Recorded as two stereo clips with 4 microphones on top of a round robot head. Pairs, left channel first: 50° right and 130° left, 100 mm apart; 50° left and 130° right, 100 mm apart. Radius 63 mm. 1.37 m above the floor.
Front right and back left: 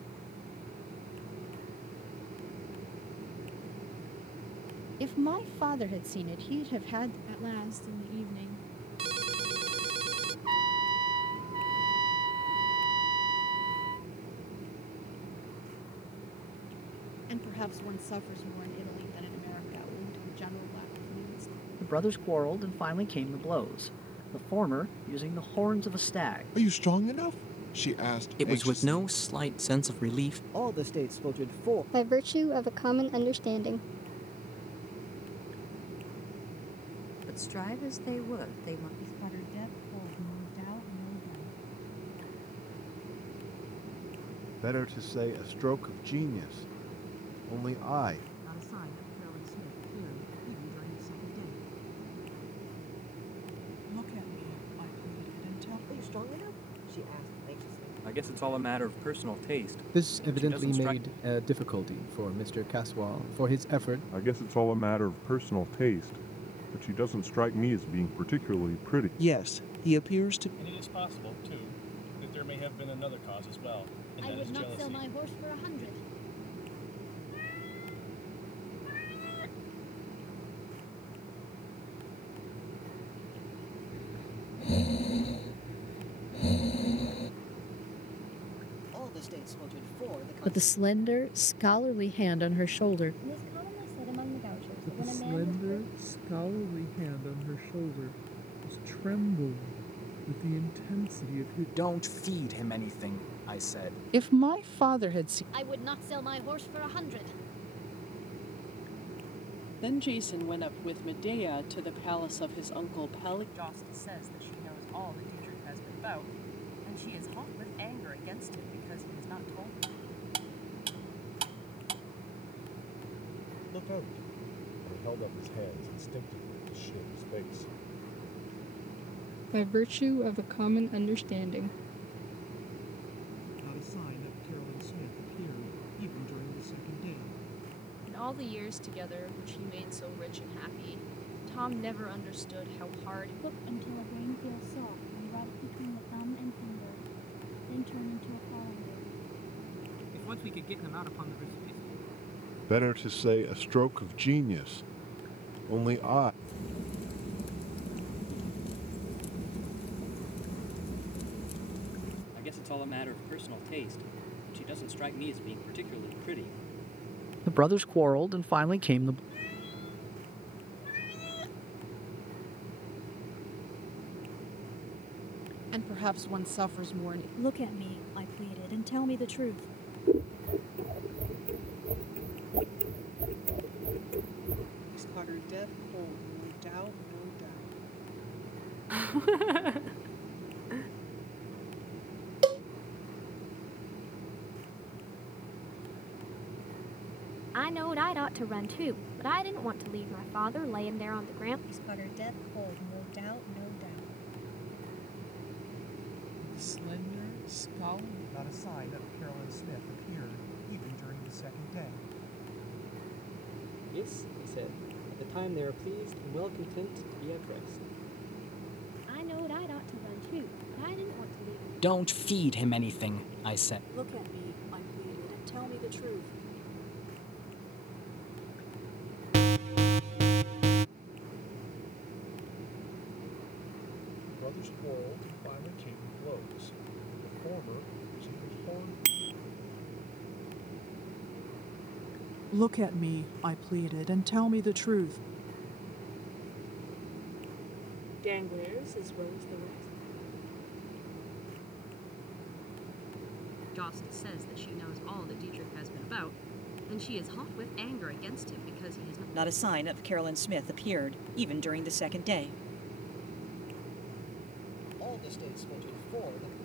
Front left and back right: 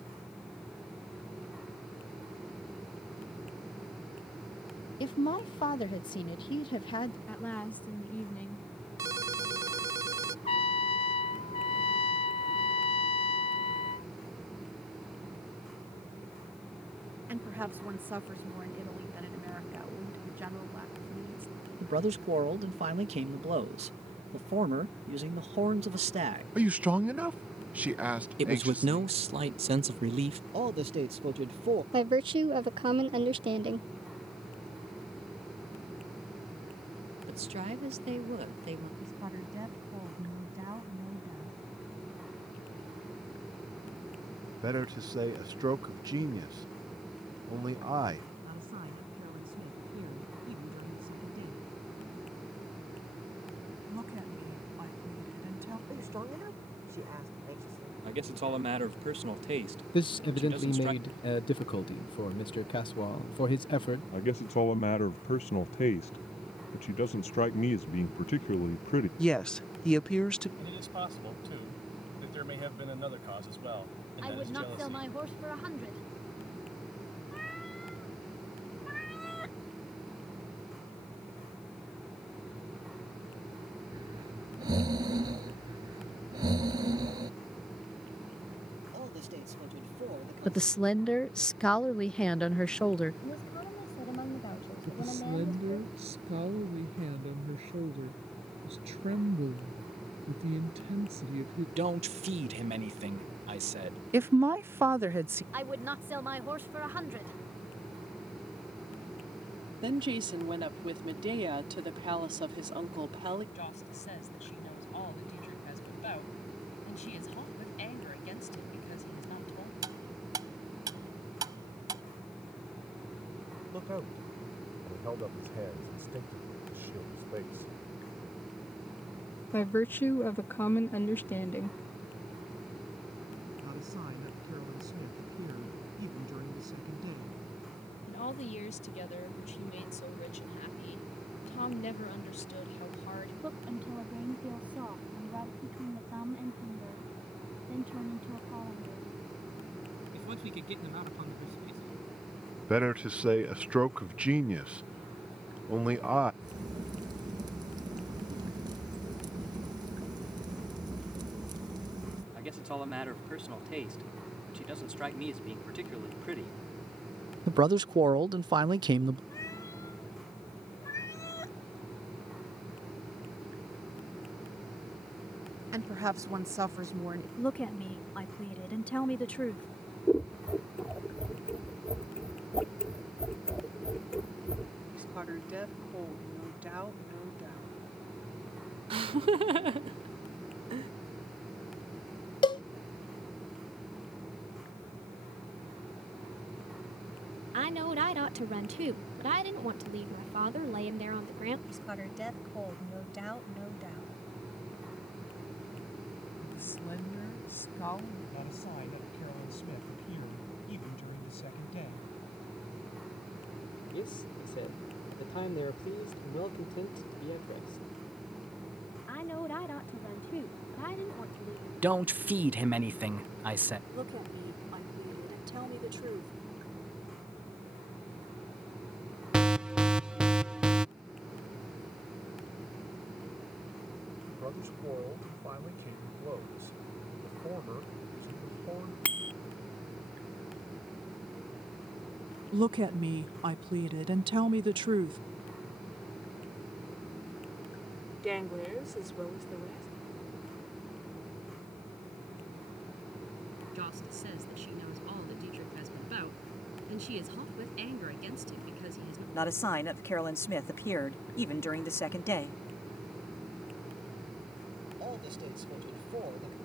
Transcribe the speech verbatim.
If my father had seen it, he'd have had... At last, in the evening. And perhaps one suffers more in Italy than in America, owing to the general lack of means. The brothers quarreled and finally came to blows. The former using the horns of a stag. Are you strong enough? She asked. It was with no slight sense of relief. All the states voted for. By virtue of a common understanding. But strive as they would, they must utter death hold no doubt, no doubt. Better to say a stroke of genius. Only I. Not a sign of Carolyn Smith appeared even during the second date. Look at me, I pleaded, and tell. Are you strong enough? She asked anxiously. I guess it's all a matter of personal taste. This evidently made a difficulty for Mister Caswell for his effort. I guess it's all a matter of personal taste. But she doesn't strike me as being particularly pretty. Yes, he appears to... And it is possible, too, that there may have been another cause as well, and that is jealousy. I would not sell my horse for a hundred. All the states voted for the... But the slender, scholarly hand on her shoulder... The slender, scholarly hand on her shoulder was trembling with the intensity of his... Don't feed him anything, I said. If my father had seen... I would not sell my horse for a hundred. Then Jason went up with Medea to the palace of his uncle Pelias. Jocelyn says that she knows all that Dietrich has been about, and she is hot with anger against him because he has not told her. Look out. Held up his hands instinctively to shield his face. By virtue of a common understanding. Not a sign that Carolyn Smith appeared, even during the second day. In all the years together, which he made so rich and happy, Tom never understood how hard he looked until a grain feels soft and right between the thumb and finger, then turn into a colander. If once we could get him out upon the business. Better to say a stroke of genius. Only I. I guess it's all a matter of personal taste. She doesn't strike me as being particularly pretty. The brothers quarreled and finally came the... And perhaps one suffers more in... Look at me, I pleaded, and tell me the truth. Utter death hold, no doubt, no doubt. I knowed I'd ought to run too, but I didn't want to leave my father laying there on the ground. Utter death hold, no doubt, no doubt. The slender, scholarly... Not a sign that Carolyn Smith appeared, even during the second day. Yes, he said. At the time they were pleased and well content to be at rest. I knowed I'd ought to run too, but I didn't want to leave him. Don't feed him anything, I said. Look at me, I pleaded, and tell me the truth. The brothers quarreled and finally came to blows. The former using the horn... Look at me, I pleaded, and tell me the truth. Danglars as well as the rest. Jocelyn says that she knows all that Dietrich has been about, and she is hot with anger against him because he is not... Not a sign of Carolyn Smith appeared, even during the second day. All the states voted for the...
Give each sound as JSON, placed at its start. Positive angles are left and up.
{"t": 5.0, "sound": "a woman speaking", "azimuth_deg": 95}
{"t": 7.3, "sound": "a woman speaking", "azimuth_deg": 125}
{"t": 9.0, "sound": "a ringtone", "azimuth_deg": 165}
{"t": 10.4, "sound": "a trumpet", "azimuth_deg": 80}
{"t": 17.3, "sound": "a woman speaking", "azimuth_deg": -60}
{"t": 21.8, "sound": "a man speaking", "azimuth_deg": -125}
{"t": 26.6, "sound": "a man speaking", "azimuth_deg": -55}
{"t": 28.4, "sound": "a man speaking", "azimuth_deg": -135}
{"t": 30.5, "sound": "a man speaking", "azimuth_deg": -160}
{"t": 31.9, "sound": "a woman speaking", "azimuth_deg": -175}
{"t": 37.3, "sound": "a woman speaking", "azimuth_deg": -110}
{"t": 39.0, "sound": "a woman speaking", "azimuth_deg": -70}
{"t": 44.6, "sound": "a man speaking", "azimuth_deg": 180}
{"t": 48.4, "sound": "a man speaking", "azimuth_deg": -170}
{"t": 53.9, "sound": "a woman speaking", "azimuth_deg": 160}
{"t": 55.9, "sound": "a man speaking", "azimuth_deg": 165}
{"t": 58.0, "sound": "a man speaking", "azimuth_deg": -155}
{"t": 59.9, "sound": "a man speaking", "azimuth_deg": 85}
{"t": 64.1, "sound": "a man speaking", "azimuth_deg": 25}
{"t": 69.2, "sound": "a woman speaking", "azimuth_deg": -35}
{"t": 70.6, "sound": "a man speaking", "azimuth_deg": -80}
{"t": 74.2, "sound": "a woman speaking", "azimuth_deg": -55}
{"t": 77.3, "sound": "a cat meowing", "azimuth_deg": -40}
{"t": 83.9, "sound": "breathing", "azimuth_deg": -80}
{"t": 88.9, "sound": "a man speaking", "azimuth_deg": -140}
{"t": 90.5, "sound": "a woman speaking", "azimuth_deg": -35}
{"t": 93.2, "sound": "a woman speaking", "azimuth_deg": 100}
{"t": 94.9, "sound": "a woman speaking", "azimuth_deg": -160}
{"t": 101.8, "sound": "a man speaking", "azimuth_deg": -110}
{"t": 104.1, "sound": "a woman speaking", "azimuth_deg": 165}
{"t": 105.5, "sound": "a woman speaking", "azimuth_deg": 155}
{"t": 109.8, "sound": "a woman speaking", "azimuth_deg": -85}
{"t": 113.5, "sound": "a woman speaking", "azimuth_deg": 65}
{"t": 119.8, "sound": "cutlery clinking", "azimuth_deg": 170}
{"t": 123.7, "sound": "a man speaking", "azimuth_deg": -60}
{"t": 129.5, "sound": "a woman speaking", "azimuth_deg": 120}
{"t": 133.6, "sound": "a man speaking", "azimuth_deg": -75}
{"t": 138.1, "sound": "a woman speaking", "azimuth_deg": 50}
{"t": 143.4, "sound": "a woman speaking", "azimuth_deg": -55}
{"t": 150.1, "sound": "a man speaking", "azimuth_deg": -155}
{"t": 152.7, "sound": "a man speaking", "azimuth_deg": 150}
{"t": 156.4, "sound": "a crack", "azimuth_deg": -80}
{"t": 162.3, "sound": "a man speaking", "azimuth_deg": -50}
{"t": 167.5, "sound": "a man speaking", "azimuth_deg": -155}
{"t": 169.3, "sound": "a cat meowing", "azimuth_deg": -15}
{"t": 175.7, "sound": "a woman speaking", "azimuth_deg": 170}
{"t": 177.4, "sound": "a woman speaking", "azimuth_deg": -30}
{"t": 180.1, "sound": "scissors", "azimuth_deg": 130}
{"t": 184.9, "sound": "a woman speaking", "azimuth_deg": 150}
{"t": 188.9, "sound": "laughter", "azimuth_deg": -155}
{"t": 192.4, "sound": "a cowbell", "azimuth_deg": 90}
{"t": 197.5, "sound": "a woman speaking", "azimuth_deg": -155}
{"t": 201.7, "sound": "a woman speaking", "azimuth_deg": -40}
{"t": 206.4, "sound": "a woman speaking", "azimuth_deg": 120}
{"t": 208.3, "sound": "a man speaking", "azimuth_deg": 15}
{"t": 213.9, "sound": "a man speaking", "azimuth_deg": 90}
{"t": 219.1, "sound": "a woman speaking", "azimuth_deg": 120}
{"t": 221.8, "sound": "a man speaking", "azimuth_deg": -60}
{"t": 223.9, "sound": "a woman speaking", "azimuth_deg": 180}
{"t": 229.3, "sound": "an alarm", "azimuth_deg": 145}
{"t": 234.3, "sound": "a man speaking", "azimuth_deg": -65}
{"t": 239.1, "sound": "a bicycle bell", "azimuth_deg": 125}
{"t": 242.5, "sound": "a woman speaking", "azimuth_deg": -175}
{"t": 248.2, "sound": "a woman speaking", "azimuth_deg": 140}
{"t": 253.8, "sound": "a woman speaking", "azimuth_deg": -130}
{"t": 259.3, "sound": "a man speaking", "azimuth_deg": 115}
{"t": 265.0, "sound": "a man speaking", "azimuth_deg": -85}